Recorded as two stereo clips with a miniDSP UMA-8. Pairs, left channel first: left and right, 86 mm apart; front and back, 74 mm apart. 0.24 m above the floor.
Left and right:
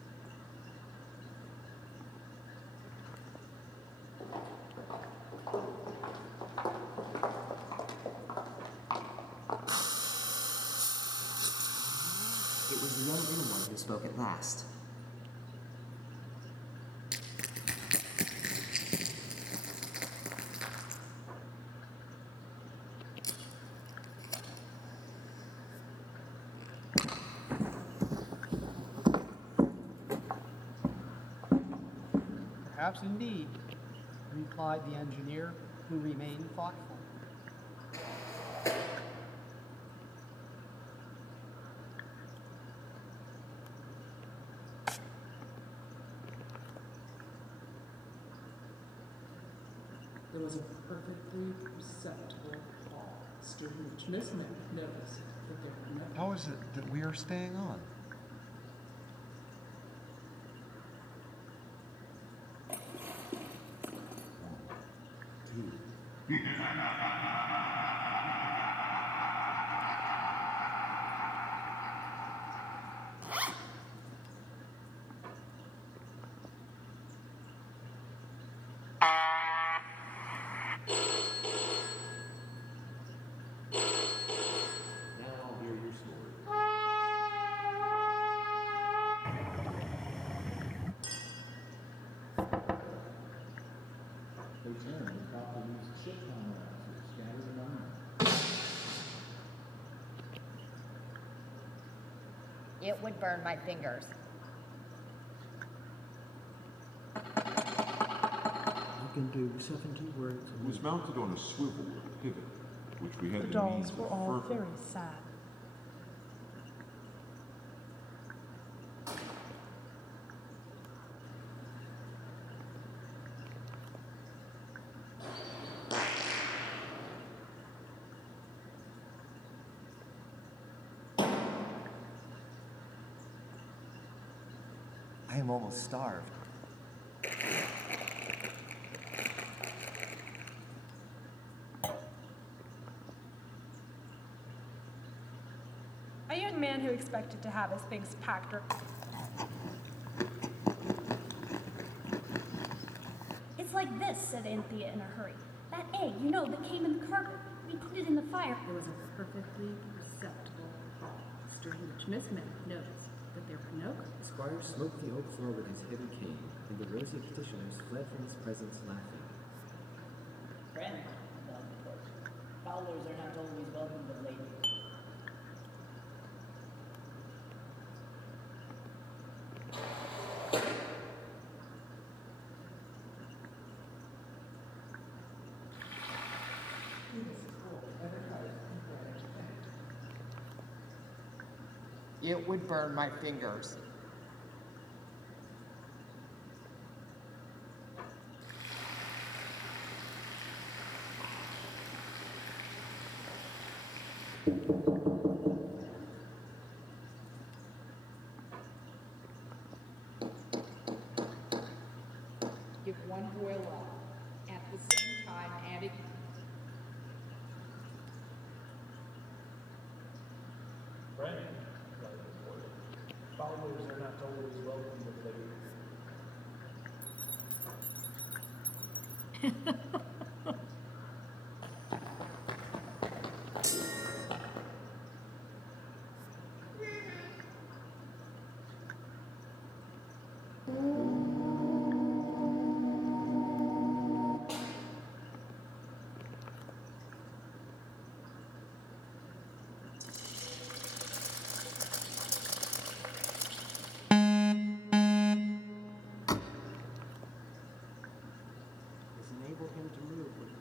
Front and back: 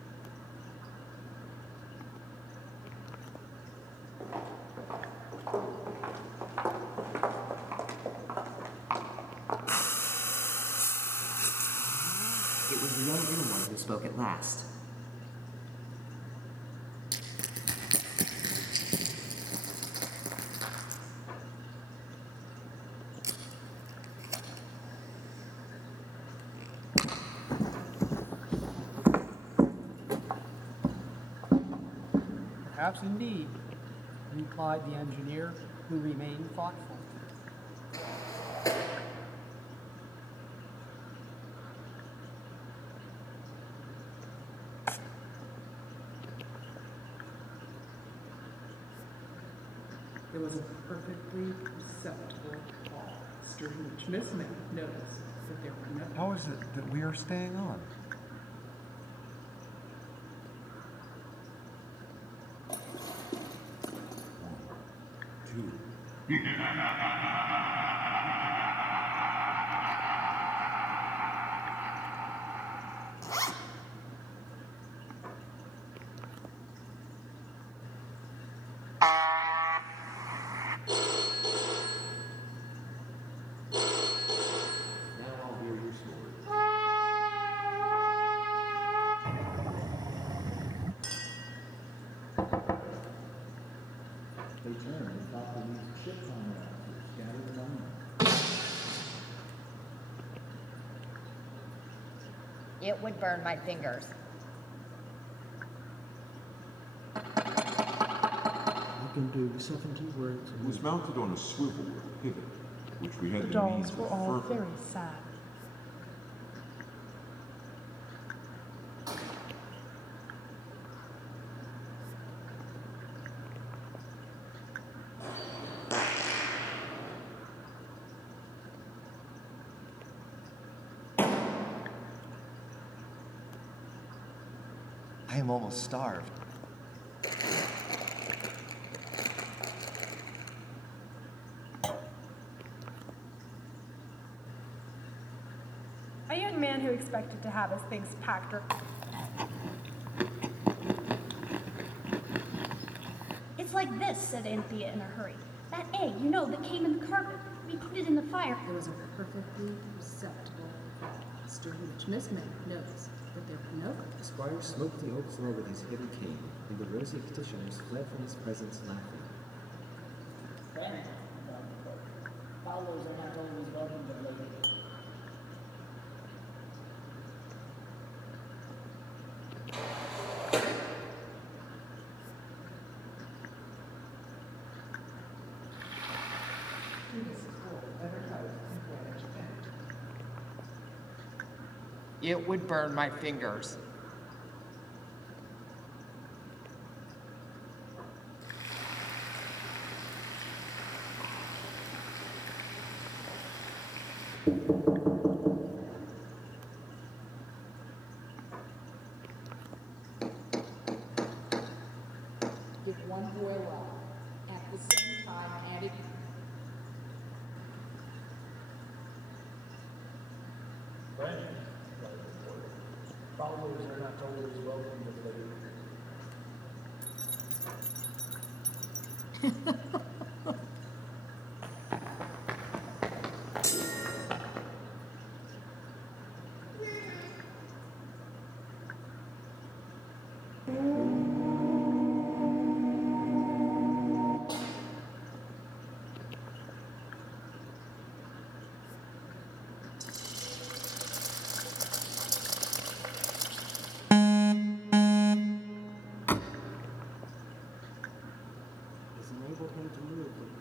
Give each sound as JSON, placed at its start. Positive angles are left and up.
{"t": 4.2, "sound": "footsteps", "azimuth_deg": 120, "distance_m": 6.0}
{"t": 9.7, "sound": "breathing", "azimuth_deg": -55, "distance_m": 0.6}
{"t": 12.7, "sound": "a man speaking", "azimuth_deg": 125, "distance_m": 2.0}
{"t": 17.1, "sound": "crushing", "azimuth_deg": -170, "distance_m": 4.0}
{"t": 23.2, "sound": "tape being pulled", "azimuth_deg": 135, "distance_m": 2.5}
{"t": 26.9, "sound": "footsteps", "azimuth_deg": -10, "distance_m": 1.2}
{"t": 32.6, "sound": "a man speaking", "azimuth_deg": 150, "distance_m": 1.0}
{"t": 37.9, "sound": "a sliding door", "azimuth_deg": 35, "distance_m": 5.5}
{"t": 44.9, "sound": "a drawer", "azimuth_deg": 0, "distance_m": 0.8}
{"t": 50.3, "sound": "a woman speaking", "azimuth_deg": 70, "distance_m": 4.0}
{"t": 56.1, "sound": "a man speaking", "azimuth_deg": -20, "distance_m": 1.0}
{"t": 62.7, "sound": "dishes clattering", "azimuth_deg": -20, "distance_m": 4.0}
{"t": 64.4, "sound": "a man speaking", "azimuth_deg": 130, "distance_m": 4.0}
{"t": 66.3, "sound": "laughter", "azimuth_deg": 125, "distance_m": 1.8}
{"t": 73.2, "sound": "a zipper", "azimuth_deg": -20, "distance_m": 1.7}
{"t": 79.0, "sound": "a buzzer", "azimuth_deg": 160, "distance_m": 0.7}
{"t": 80.9, "sound": "a phone ringing", "azimuth_deg": 165, "distance_m": 3.5}
{"t": 85.1, "sound": "a man speaking", "azimuth_deg": 150, "distance_m": 7.0}
{"t": 86.5, "sound": "a trumpet", "azimuth_deg": 170, "distance_m": 6.0}
{"t": 89.2, "sound": "breathing", "azimuth_deg": 175, "distance_m": 0.5}
{"t": 91.0, "sound": "a clink", "azimuth_deg": 80, "distance_m": 7.5}
{"t": 92.4, "sound": "knocking", "azimuth_deg": -10, "distance_m": 1.5}
{"t": 94.6, "sound": "a man speaking", "azimuth_deg": 50, "distance_m": 4.0}
{"t": 98.2, "sound": "breaking glass", "azimuth_deg": -145, "distance_m": 4.5}
{"t": 102.8, "sound": "a woman speaking", "azimuth_deg": -40, "distance_m": 1.0}
{"t": 107.2, "sound": "hammering", "azimuth_deg": 155, "distance_m": 7.5}
{"t": 109.0, "sound": "a man speaking", "azimuth_deg": 150, "distance_m": 2.0}
{"t": 110.6, "sound": "a man speaking", "azimuth_deg": -30, "distance_m": 1.6}
{"t": 113.4, "sound": "a woman speaking", "azimuth_deg": 40, "distance_m": 1.1}
{"t": 119.1, "sound": "a gunshot", "azimuth_deg": -150, "distance_m": 6.5}
{"t": 125.2, "sound": "a bird", "azimuth_deg": 55, "distance_m": 9.0}
{"t": 131.2, "sound": "a door slam", "azimuth_deg": 65, "distance_m": 4.5}
{"t": 135.3, "sound": "a man speaking", "azimuth_deg": -65, "distance_m": 1.0}
{"t": 137.2, "sound": "crumpling", "azimuth_deg": 20, "distance_m": 2.5}
{"t": 141.8, "sound": "a clunk", "azimuth_deg": 65, "distance_m": 0.6}
{"t": 146.3, "sound": "a woman speaking", "azimuth_deg": -10, "distance_m": 1.3}
{"t": 148.7, "sound": "chewing", "azimuth_deg": 125, "distance_m": 0.9}
{"t": 153.6, "sound": "a woman speaking", "azimuth_deg": -50, "distance_m": 1.1}
{"t": 158.7, "sound": "a woman speaking", "azimuth_deg": 160, "distance_m": 2.5}
{"t": 164.2, "sound": "a man speaking", "azimuth_deg": -155, "distance_m": 3.5}
{"t": 170.8, "sound": "a man speaking", "azimuth_deg": 5, "distance_m": 7.5}
{"t": 174.6, "sound": "dishes clattering", "azimuth_deg": 165, "distance_m": 1.1}
{"t": 179.7, "sound": "a sliding door", "azimuth_deg": 100, "distance_m": 7.0}
{"t": 185.7, "sound": "frying", "azimuth_deg": 150, "distance_m": 8.5}
{"t": 187.1, "sound": "a woman speaking", "azimuth_deg": 95, "distance_m": 9.5}
{"t": 192.2, "sound": "a woman speaking", "azimuth_deg": -90, "distance_m": 1.3}
{"t": 198.4, "sound": "frying", "azimuth_deg": 40, "distance_m": 6.5}
{"t": 204.5, "sound": "knocking", "azimuth_deg": -85, "distance_m": 2.0}
{"t": 210.2, "sound": "a thud", "azimuth_deg": -80, "distance_m": 1.6}
{"t": 212.8, "sound": "a woman speaking", "azimuth_deg": -165, "distance_m": 5.0}
{"t": 214.9, "sound": "a clink", "azimuth_deg": 155, "distance_m": 0.5}
{"t": 221.2, "sound": "a man speaking", "azimuth_deg": 165, "distance_m": 7.5}
{"t": 227.0, "sound": "keys jangling", "azimuth_deg": 65, "distance_m": 0.7}
{"t": 229.3, "sound": "a giggle", "azimuth_deg": 20, "distance_m": 0.7}
{"t": 231.6, "sound": "running footsteps", "azimuth_deg": 125, "distance_m": 5.5}
{"t": 233.6, "sound": "a chime", "azimuth_deg": -40, "distance_m": 3.0}
{"t": 236.7, "sound": "a child speaking", "azimuth_deg": -15, "distance_m": 3.0}
{"t": 240.7, "sound": "singing", "azimuth_deg": 125, "distance_m": 3.0}
{"t": 244.5, "sound": "a snare drum", "azimuth_deg": 5, "distance_m": 7.5}
{"t": 250.0, "sound": "frying", "azimuth_deg": -155, "distance_m": 6.5}
{"t": 254.1, "sound": "an alarm", "azimuth_deg": -155, "distance_m": 1.1}
{"t": 256.3, "sound": "a door slam", "azimuth_deg": 55, "distance_m": 1.4}
{"t": 259.1, "sound": "a man speaking", "azimuth_deg": -170, "distance_m": 2.5}